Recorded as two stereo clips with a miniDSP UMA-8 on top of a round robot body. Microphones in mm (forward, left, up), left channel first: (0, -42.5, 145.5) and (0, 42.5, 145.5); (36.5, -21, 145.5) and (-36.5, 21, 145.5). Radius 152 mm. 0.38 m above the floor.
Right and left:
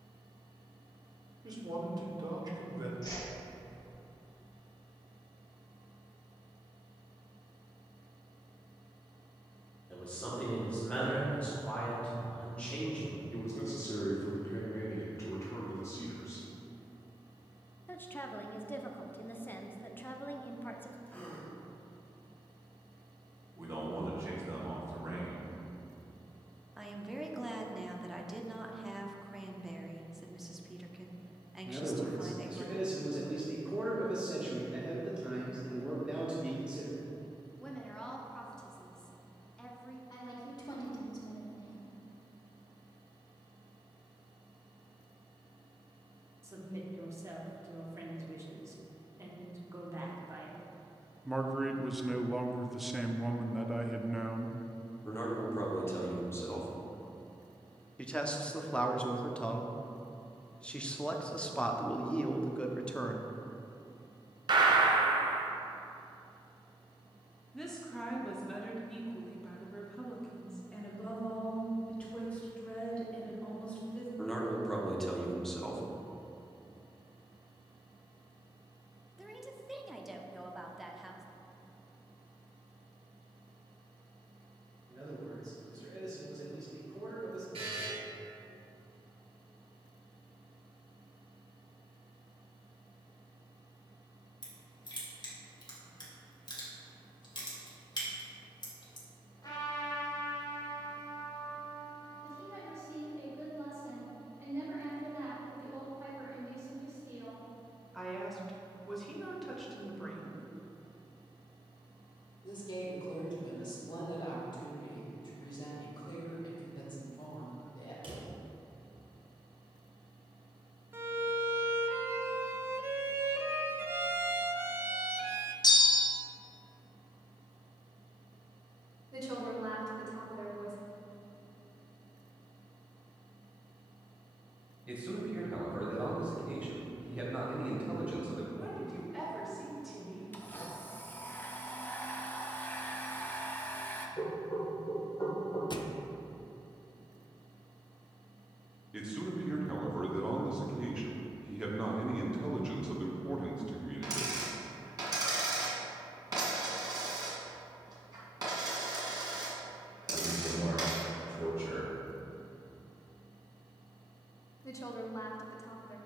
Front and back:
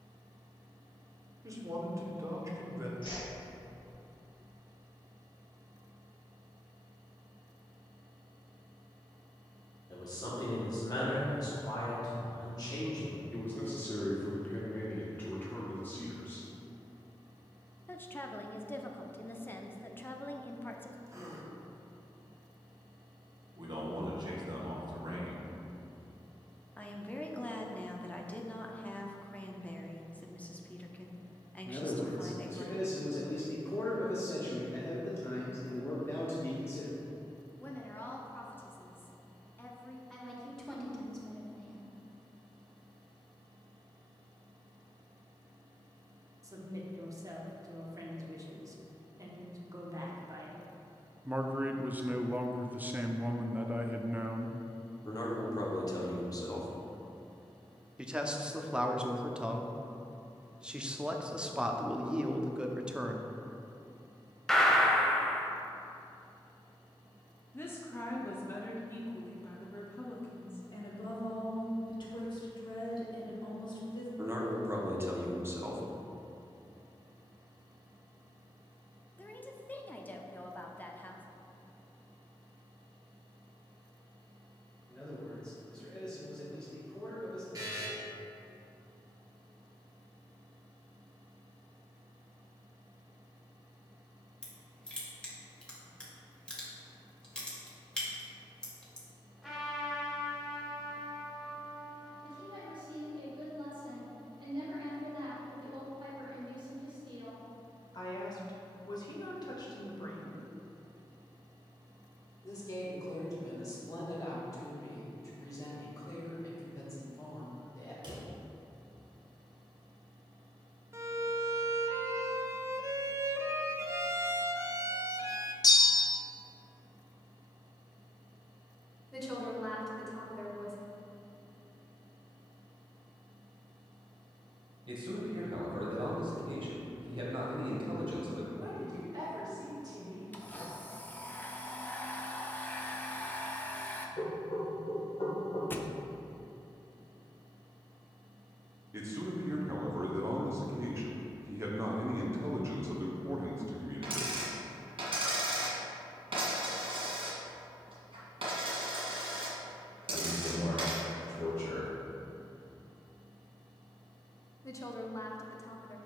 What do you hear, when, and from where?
1.4 s a man speaking: 110° left, 1.7 m
3.0 s a whoosh: 50° right, 2.5 m
9.9 s a man speaking: 20° right, 1.8 m
13.3 s a man speaking: 80° right, 1.7 m
17.9 s a woman speaking: 60° right, 0.9 m
21.1 s a gasp: 160° right, 1.5 m
23.6 s a man speaking: 140° left, 2 m
26.8 s a woman speaking: 10° left, 1.1 m
31.6 s a man speaking: 15° left, 1.2 m
37.6 s a woman speaking: 20° right, 1.2 m
40.1 s a woman speaking: 110° right, 2.5 m
46.4 s a woman speaking: 125° left, 1.7 m
51.2 s a man speaking: 175° left, 0.8 m
55.0 s a man speaking: 45° right, 1.6 m
58.0 s a man speaking: 145° right, 0.9 m
64.5 s a gunshot: 55° left, 0.8 m
67.5 s a woman speaking: 10° right, 1.2 m
70.7 s a woman speaking: 15° right, 2.5 m
74.2 s a man speaking: 175° right, 1.5 m
79.2 s a woman speaking: 5° left, 1.0 m
84.9 s a man speaking: 50° left, 2.5 m
87.5 s a buzzer: 105° left, 2.5 m
94.4 s crushing: 110° right, 2 m
99.4 s a trumpet: 115° right, 2.5 m
102.2 s a woman speaking: 145° left, 2 m
107.9 s a woman speaking: straight ahead, 2.0 m
112.4 s a woman speaking: 70° right, 2.5 m
118.0 s a drawer: 115° left, 2 m
120.9 s a violin: 130° left, 0.9 m
125.6 s a bell: 65° right, 0.7 m
129.1 s a woman speaking: 60° left, 2.5 m
134.9 s a man speaking: 165° left, 2 m
138.6 s a woman speaking: 175° left, 2 m
140.3 s a blender: 65° right, 1.1 m
144.2 s knocking: 35° right, 2 m
145.7 s a thud: 90° right, 0.7 m
148.9 s a man speaking: 160° left, 1.3 m
154.0 s a dropped coin: 135° left, 1.7 m
160.1 s a man speaking: 35° left, 2.5 m
164.6 s a woman speaking: 60° right, 1.2 m